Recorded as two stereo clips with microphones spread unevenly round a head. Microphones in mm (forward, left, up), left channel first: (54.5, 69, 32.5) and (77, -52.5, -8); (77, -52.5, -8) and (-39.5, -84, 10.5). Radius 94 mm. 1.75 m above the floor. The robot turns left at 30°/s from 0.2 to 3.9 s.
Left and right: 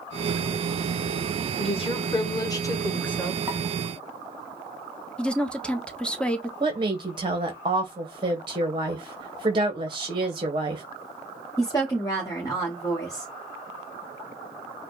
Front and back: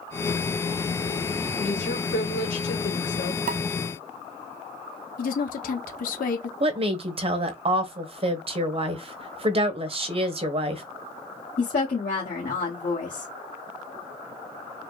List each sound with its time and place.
1.6 s a woman speaking: 75° left, 1.4 m; by 3.4 s 20° left, 1.4 m
3.5 s a pop: 155° right, 0.6 m; by 3.6 s 160° right, 0.6 m
5.2 s a woman speaking: 25° left, 1.0 m
6.6 s a woman speaking: 155° right, 0.9 m
11.6 s a woman speaking: 40° left, 1.3 m